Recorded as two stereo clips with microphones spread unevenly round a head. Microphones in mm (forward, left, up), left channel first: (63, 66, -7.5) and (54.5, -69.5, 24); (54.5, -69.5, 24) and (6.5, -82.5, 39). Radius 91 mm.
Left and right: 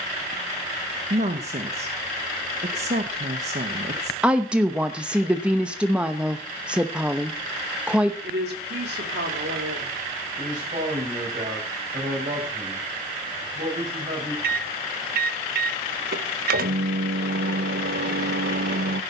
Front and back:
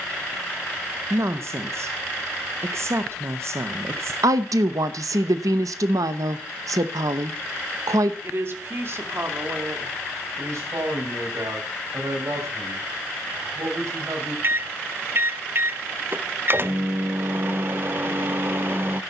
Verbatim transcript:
"Nonsense." "Accept, my son. Ex- I do want to see the Venus de Milo," said Polly. "Quite." "It is peace upon the land." "He is following me about, and I love him. What would you have me..."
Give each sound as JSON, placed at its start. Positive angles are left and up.
{"t": 1.1, "sound": "a woman speaking", "azimuth_deg": -140, "distance_m": 1.0}
{"t": 4.2, "sound": "a woman speaking", "azimuth_deg": 175, "distance_m": 0.9}
{"t": 8.2, "sound": "a woman speaking", "azimuth_deg": -125, "distance_m": 2.5}
{"t": 10.4, "sound": "a man speaking", "azimuth_deg": -145, "distance_m": 7.0}
{"t": 14.4, "sound": "a microwave", "azimuth_deg": -110, "distance_m": 0.7}